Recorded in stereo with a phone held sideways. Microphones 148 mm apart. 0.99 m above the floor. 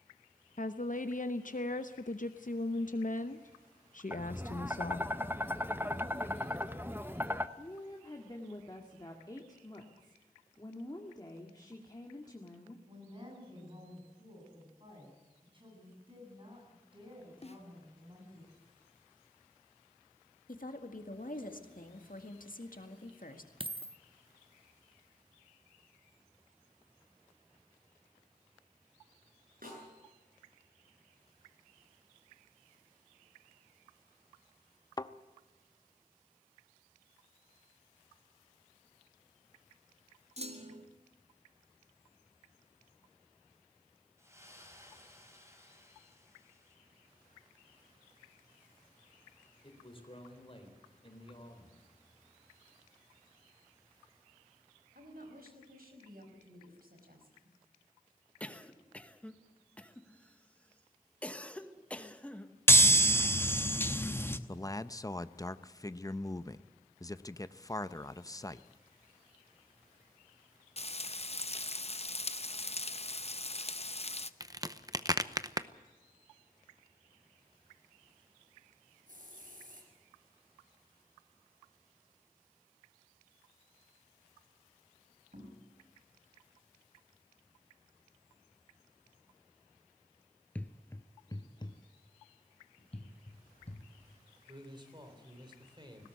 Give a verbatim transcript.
"Has the lady any chairs for the gypsy woman to mend?" she asked in a song. Miriam had been with us about eight months, when one day she came into my room. When Nan came home from school to the fight, the children did not dare to tell him to mend his. He thought it would be the wisest thing for him to see Jonathan first. It was growing late in the autumn. I would not wish that there should be opportunity for such asking. The lad saw a dark figure moving, as if to get farther out of sight. Through this fault he missed the fame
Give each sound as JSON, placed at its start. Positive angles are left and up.
{"t": 0.6, "sound": "a woman speaking", "side_deg": 60, "distance_m": 0.7}
{"t": 4.1, "sound": "tapping", "side_deg": -15, "distance_m": 0.8}
{"t": 7.6, "sound": "a woman speaking", "side_deg": 30, "distance_m": 1.8}
{"t": 12.9, "sound": "a woman speaking", "side_deg": -35, "distance_m": 10.0}
{"t": 17.4, "sound": "a snare drum", "side_deg": 45, "distance_m": 0.8}
{"t": 20.5, "sound": "a woman speaking", "side_deg": 70, "distance_m": 2.0}
{"t": 23.6, "sound": "a dropped coin", "side_deg": -35, "distance_m": 0.6}
{"t": 29.6, "sound": "a snare drum", "side_deg": -75, "distance_m": 10.0}
{"t": 35.0, "sound": "a thud", "side_deg": 25, "distance_m": 0.6}
{"t": 40.4, "sound": "a clunk", "side_deg": -45, "distance_m": 1.8}
{"t": 44.2, "sound": "a splash", "side_deg": -20, "distance_m": 5.0}
{"t": 49.6, "sound": "a man speaking", "side_deg": 40, "distance_m": 3.5}
{"t": 55.0, "sound": "a woman speaking", "side_deg": -85, "distance_m": 5.0}
{"t": 58.4, "sound": "a cough", "side_deg": 10, "distance_m": 1.4}
{"t": 62.7, "sound": "a chime", "side_deg": 15, "distance_m": 0.9}
{"t": 64.5, "sound": "a man speaking", "side_deg": 25, "distance_m": 0.6}
{"t": 70.8, "sound": "frying", "side_deg": 45, "distance_m": 0.7}
{"t": 74.4, "sound": "a crack", "side_deg": -25, "distance_m": 0.7}
{"t": 79.1, "sound": "a hiss", "side_deg": -65, "distance_m": 9.0}
{"t": 85.3, "sound": "knocking", "side_deg": -55, "distance_m": 4.5}
{"t": 90.5, "sound": "footsteps", "side_deg": 10, "distance_m": 1.0}
{"t": 94.5, "sound": "a man speaking", "side_deg": -30, "distance_m": 3.5}